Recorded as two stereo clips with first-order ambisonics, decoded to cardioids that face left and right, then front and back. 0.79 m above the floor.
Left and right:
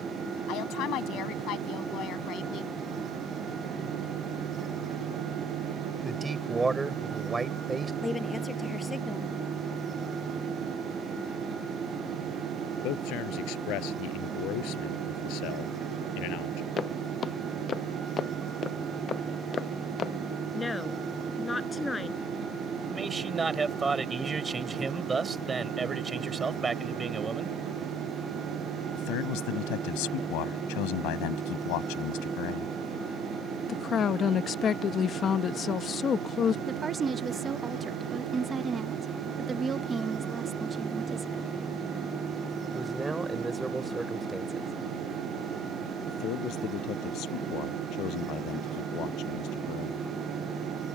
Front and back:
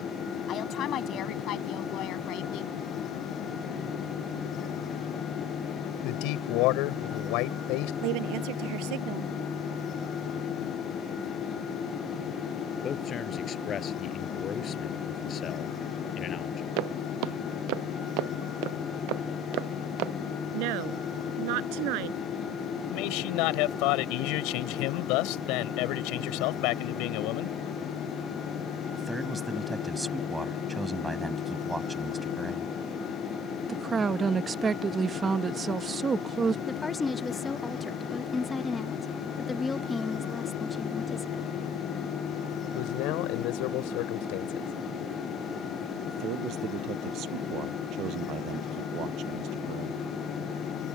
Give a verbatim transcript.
I'll try my dear, replied the old lawyer gravely. The deep water, the white face. Laban answered to her signal. Both terms express the engrossment of the cell in an object. No, not tonight. May she not have thought it easier to change him thus than ever to change herself back into being a woman? Third was the detective Sweetwater, chosen by them to keep watch on Mister Gray. The crowd unexpectedly found itself so close. The parsonage was so altered, both inside and out, that the real pain was less than she had anticipated. It was now in miserable circumstances. Third was the detective Sweetwater, chosen by them to keep watch on Mister Gray.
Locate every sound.
0.5 s a woman speaking: 55° left; by 2.7 s 35° left
6.0 s a man speaking: 15° right
8.0 s a woman speaking: 170° left
12.8 s a man speaking: 60° left
16.8 s footsteps: 160° left; by 20.1 s 155° left
20.5 s a woman speaking: 170° left
22.9 s a man speaking: 15° right
28.9 s a man speaking: 95° left
33.7 s a woman speaking: 125° left
36.7 s a woman speaking: 55° right
42.7 s a man speaking: 10° right
46.1 s a man speaking: 135° left